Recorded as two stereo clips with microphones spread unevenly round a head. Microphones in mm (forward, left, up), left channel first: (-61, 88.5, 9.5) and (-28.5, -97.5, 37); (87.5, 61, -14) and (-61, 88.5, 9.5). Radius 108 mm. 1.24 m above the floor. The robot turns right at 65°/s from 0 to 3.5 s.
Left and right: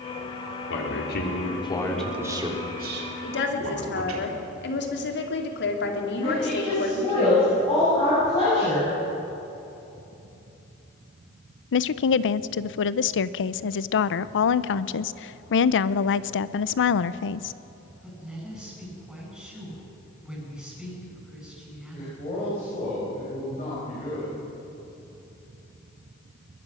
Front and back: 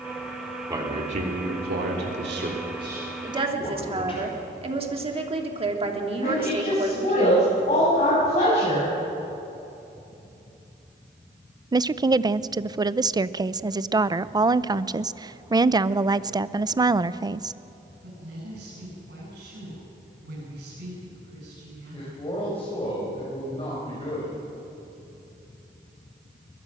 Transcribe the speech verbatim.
by making it apply to the surface. It does exist, While ret- however, and was specifically declared by the New York State Court of Gracious Appeal. Ruth, all our pleasure. Mister King advanced to the foot of the staircase as his daughter, all unconscious, ran down with a light step and a smile on her face. But let us be quite sure when we speak of Christianity. If we're all slow, it will not be good.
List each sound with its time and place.
0.7 s a man speaking: 100° left, 4 m; by 4.2 s 75° right, 4 m
3.2 s a woman speaking: 100° left, 3 m; by 7.2 s 120° left, 3 m
6.2 s a woman speaking: 25° left, 7.5 m
11.7 s a woman speaking: 105° left, 0.7 m
18.0 s a woman speaking: 165° right, 9.5 m
21.9 s a man speaking: 40° left, 6 m